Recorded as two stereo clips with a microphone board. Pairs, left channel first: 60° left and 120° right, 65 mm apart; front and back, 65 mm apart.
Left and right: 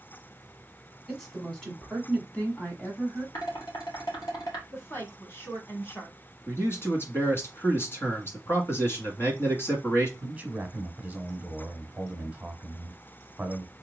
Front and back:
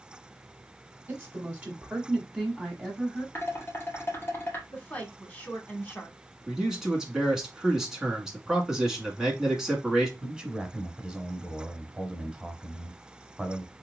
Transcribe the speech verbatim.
It's the most impertinent thing I ever heard. The fight was short and sharp. Reduced to its barest, crudest terms, the proposition of magnetic separation... Wouldn't you wrap him up at his own door and hold him in talk and... Part of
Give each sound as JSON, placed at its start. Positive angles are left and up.
{"t": 1.1, "sound": "a woman speaking", "azimuth_deg": 150, "distance_m": 1.7}
{"t": 3.4, "sound": "dishes clattering", "azimuth_deg": 60, "distance_m": 2.0}
{"t": 4.7, "sound": "a woman speaking", "azimuth_deg": 55, "distance_m": 1.4}
{"t": 6.5, "sound": "a man speaking", "azimuth_deg": 100, "distance_m": 1.5}
{"t": 10.2, "sound": "a man speaking", "azimuth_deg": -130, "distance_m": 1.0}